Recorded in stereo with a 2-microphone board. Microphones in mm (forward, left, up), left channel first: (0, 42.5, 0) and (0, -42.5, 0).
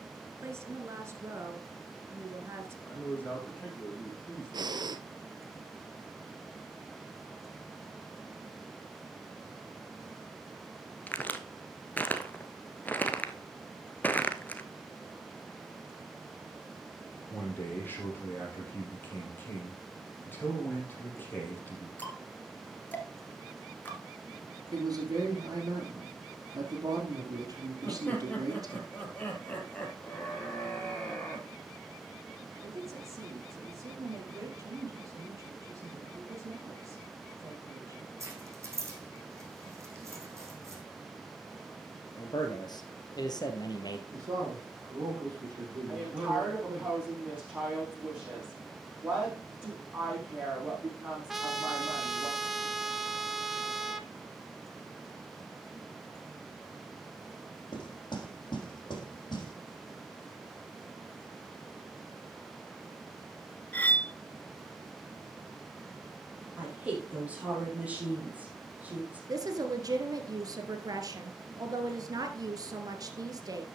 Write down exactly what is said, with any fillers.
placed in the last row, you will have to... I know without the pick, it would be two. One day, shortly after he became king, Attila went to the cave to be... It was a very high mountain, at the bottom of which we perceived a great temple. I did succeed, so we certainly had great changes in the churches and the people's lives, said Robertus, it is said many make... I am tired of opposing this child's wishes. What do I care what becomes of my money? What I hate those horrid machines. This is a legitimate use of regression, although it is not used so much these days.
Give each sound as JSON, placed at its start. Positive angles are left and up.
{"t": 0.4, "sound": "a woman speaking", "side_deg": -30, "distance_m": 1.9}
{"t": 2.9, "sound": "a man speaking", "side_deg": 20, "distance_m": 5.0}
{"t": 4.5, "sound": "breathing", "side_deg": -60, "distance_m": 0.7}
{"t": 11.1, "sound": "a crack", "side_deg": 20, "distance_m": 0.9}
{"t": 17.3, "sound": "a man speaking", "side_deg": 25, "distance_m": 4.0}
{"t": 22.0, "sound": "ticking", "side_deg": 20, "distance_m": 2.0}
{"t": 24.7, "sound": "a man speaking", "side_deg": -50, "distance_m": 2.5}
{"t": 27.8, "sound": "laughter", "side_deg": 20, "distance_m": 2.5}
{"t": 32.6, "sound": "a woman speaking", "side_deg": -40, "distance_m": 3.5}
{"t": 38.2, "sound": "keys jangling", "side_deg": -35, "distance_m": 3.5}
{"t": 42.2, "sound": "a man speaking", "side_deg": 55, "distance_m": 2.0}
{"t": 44.1, "sound": "a man speaking", "side_deg": -45, "distance_m": 5.5}
{"t": 45.9, "sound": "a woman speaking", "side_deg": -20, "distance_m": 6.5}
{"t": 51.3, "sound": "a trumpet", "side_deg": -5, "distance_m": 0.8}
{"t": 57.7, "sound": "knocking", "side_deg": 65, "distance_m": 4.0}
{"t": 63.7, "sound": "cutlery clinking", "side_deg": 20, "distance_m": 0.8}
{"t": 66.6, "sound": "a woman speaking", "side_deg": -15, "distance_m": 3.5}
{"t": 69.3, "sound": "a woman speaking", "side_deg": -50, "distance_m": 1.8}